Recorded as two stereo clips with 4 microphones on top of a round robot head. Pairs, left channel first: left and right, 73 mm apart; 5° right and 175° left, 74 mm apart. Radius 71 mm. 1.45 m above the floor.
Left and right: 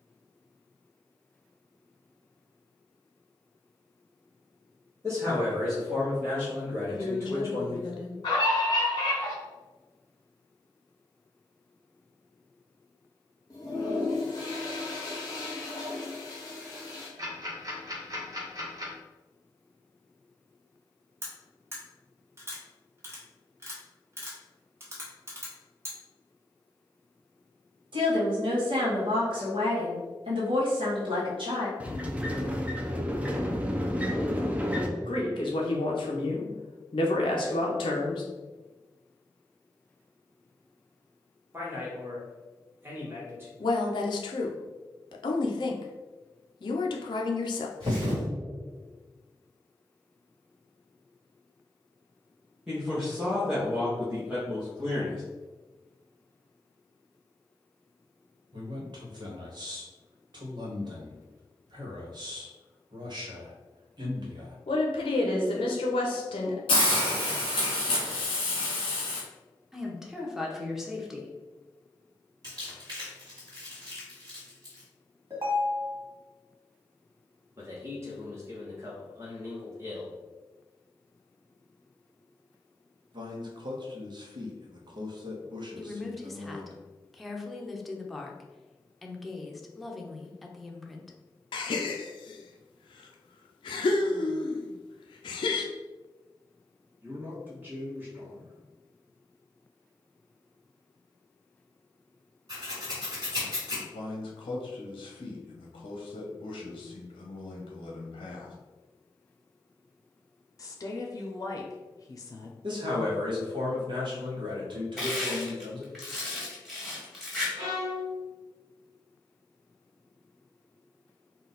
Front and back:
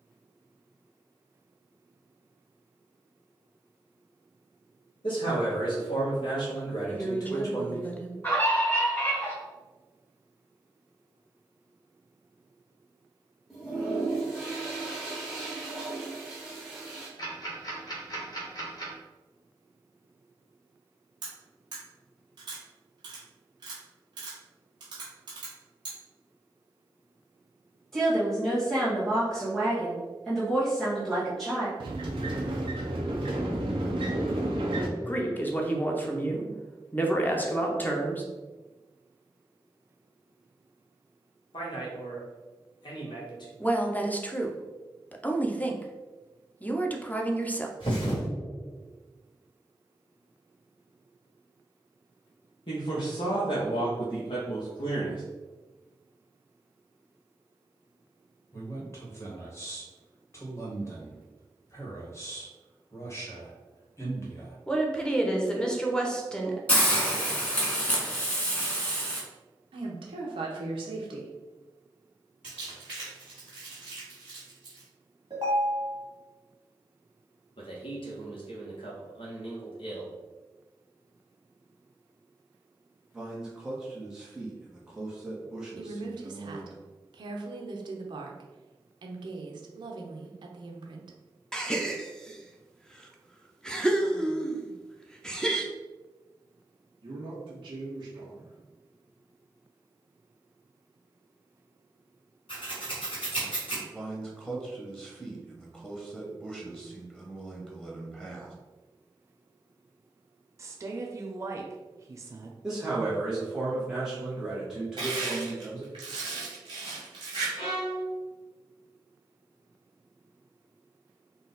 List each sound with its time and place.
5.0 s a man speaking: 20° right, 1.4 m; by 7.9 s 40° left, 2 m
6.9 s a woman speaking: 60° left, 0.8 m
8.2 s a scream: 50° left, 2.0 m
13.5 s a toilet flushing: 85° left, 1.0 m
17.2 s ticking: 45° right, 1.2 m
21.2 s cutlery clinking: 145° right, 1.1 m
27.9 s a woman speaking: 95° right, 1.5 m
31.8 s a sliding door: 160° right, 0.5 m
35.0 s a man speaking: 60° left, 0.7 m
41.5 s a man speaking: 25° right, 1.2 m
43.6 s a woman speaking: 65° left, 0.6 m
47.8 s a thud: 35° right, 1.5 m
52.7 s a man speaking: 5° right, 0.9 m
58.5 s a man speaking: 65° right, 1.2 m
64.7 s a woman speaking: 70° left, 0.8 m
66.7 s a hiss: 60° left, 1.6 m
69.7 s a woman speaking: 175° right, 0.8 m
72.4 s crumpling: 105° right, 1.9 m
75.3 s a ringtone: 140° right, 1.6 m
77.6 s a man speaking: 25° right, 1.0 m
83.1 s a man speaking: 105° right, 1.0 m
85.8 s a woman speaking: straight behind, 0.8 m
91.5 s a gasp: 75° left, 0.5 m
97.0 s a man speaking: 155° right, 1.2 m
102.5 s scissors: 35° right, 1.5 m
103.9 s a man speaking: 70° left, 1.0 m
110.6 s a woman speaking: 130° left, 0.6 m
112.6 s a man speaking: 105° right, 1.2 m
115.0 s crushing: straight behind, 1.5 m
117.6 s a violin: 40° right, 1.3 m